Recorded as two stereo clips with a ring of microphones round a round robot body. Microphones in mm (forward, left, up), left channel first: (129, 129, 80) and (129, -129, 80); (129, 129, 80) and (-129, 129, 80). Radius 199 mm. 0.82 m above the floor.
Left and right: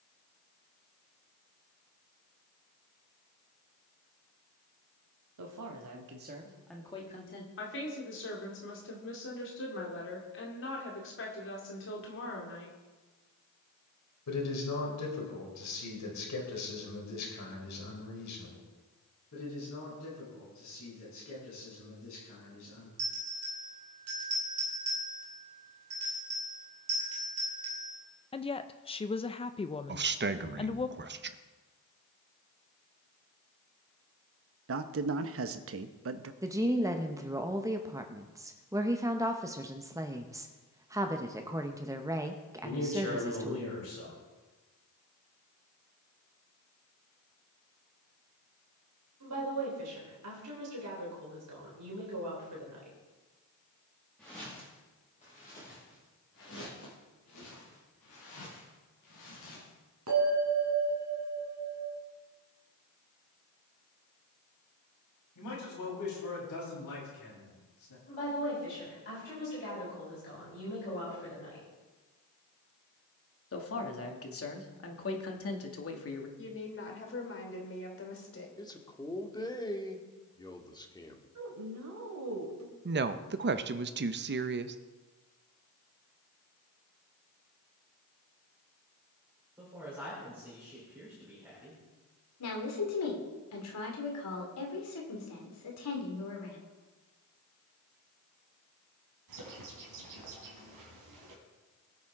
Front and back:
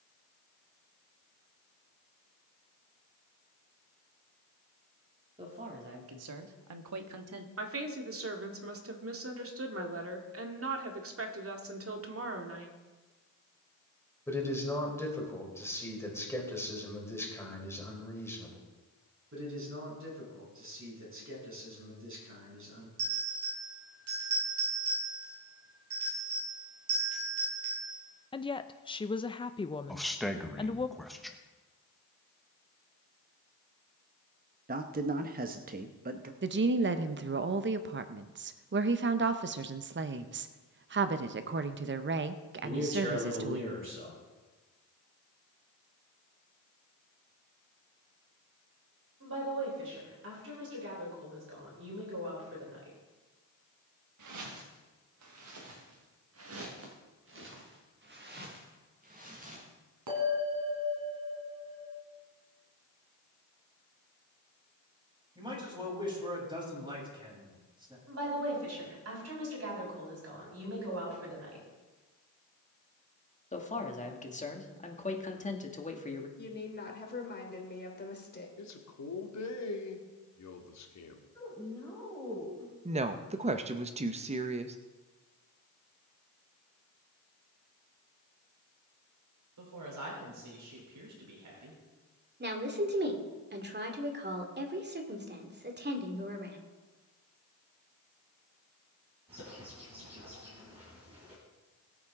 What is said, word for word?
So far as I am concerned, I'm quite content. I fancy the servants must have misunderstood my letter, and not have expected us until tomorrow night. But it is not difficult to see that skepticism of this kind is unreasonable. But it is not difficult to see that skepticism of this kind is un- And yet she was a happy woman. A staggering and a wo- question. Dot did not hesitate, but... The genie led him through all the apartments, where he found officers and slaves, habited according to their rank and the services to wear. By the way, Fisher, after Mister Gathercole is gone, you may go out for the night. You might as well wish for a dozen light cannon. Snap. By the way, Fisher, after Mister Gathercole is gone, you may go out for the night. So far as I am concerned, I'm quite contented to wait for you. You need not have reminded me of the mistake. It's a cool day, yelled the scamp. Oh, no. No, the question was too serious. So far as I can see, she appears to be happy. Now listen to me, and try to recall every circumstance attending your arrest.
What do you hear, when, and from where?
5.4 s a man speaking: 105° right, 1.6 m; by 7.5 s 150° left, 1.8 m
7.6 s a woman speaking: 145° left, 2 m
14.3 s a man speaking: 80° left, 4 m
19.3 s a man speaking: 140° left, 7.5 m
23.0 s a bell: 135° right, 2.5 m
28.3 s a woman speaking: 50° left, 0.6 m
29.9 s a man speaking: 90° right, 0.9 m
34.7 s a man speaking: 125° right, 0.6 m
36.4 s a woman speaking: 165° right, 0.7 m
42.6 s a man speaking: 140° left, 7.5 m
49.2 s a woman speaking: 125° right, 3.5 m
54.2 s footsteps: 175° left, 4.5 m; by 59.7 s 115° left, 5.5 m
60.1 s a bell: 145° right, 3 m
65.3 s a man speaking: 105° left, 7 m
68.1 s a woman speaking: 150° left, 7.5 m
73.5 s a man speaking: 60° left, 2.5 m
76.4 s a woman speaking: 50° left, 3.5 m
78.6 s a man speaking: 15° left, 2 m
81.3 s a woman speaking: 80° right, 4 m
82.8 s a woman speaking: 120° right, 0.6 m
89.6 s a woman speaking: 175° right, 3.5 m
92.4 s a woman speaking: 130° left, 2.5 m
99.3 s a bird: 105° right, 3.5 m